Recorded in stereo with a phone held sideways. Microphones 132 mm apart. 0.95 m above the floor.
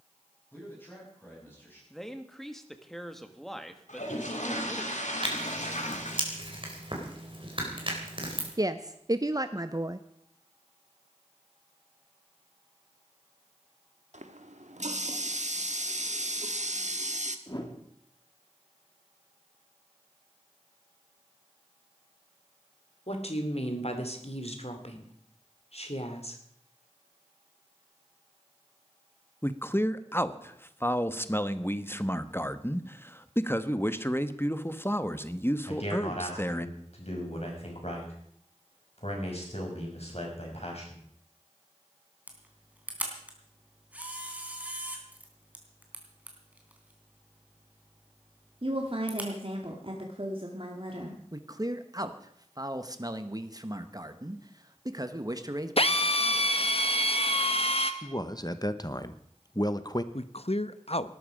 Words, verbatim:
Clear the track, cried Mister Sh- They increase the cares of life, but... Yes, if you like my boy. What do you mean by this eavesdropping? She asked. We clear out foul-smelling weeds from our garden because we wish to raise beautiful flowers and useful herbs therein. To do what I think right, for I may still be misled by passion. You will find an example at the close of my letter. We clear out foul-smelling weeds from our garden because we wish to raise... He was, at that time, well acquainted. We clear out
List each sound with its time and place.
0.5 s a man speaking: 15° left (ahead or behind), 5.5 m
1.9 s a man speaking: centre (ahead or behind), 1.7 m
3.9 s a toilet flushing: 80° left, 2.5 m
5.2 s tearing paper: 45° right (ahead or behind), 4 m
8.6 s a woman speaking: 30° right (ahead or behind), 0.6 m
14.1 s a running tap: 70° right (ahead or behind), 1.3 m
17.5 s a whoosh: 35° left (ahead or behind), 2.5 m
23.1 s a woman speaking: 55° left (ahead or behind), 2.5 m
29.4 s a man speaking: 20° left (ahead or behind), 0.9 m
35.7 s a man speaking: 60° left (ahead or behind), 6 m
42.3 s a camera shutter: 10° right (ahead or behind), 3 m
48.6 s a woman speaking: 45° right (ahead or behind), 2 m
51.3 s a man speaking: 30° right (ahead or behind), 1.3 m
55.8 s a drill: 55° left (ahead or behind), 1.2 m
58.0 s a man speaking: 35° left (ahead or behind), 1.0 m
60.1 s a man speaking: 55° left (ahead or behind), 0.8 m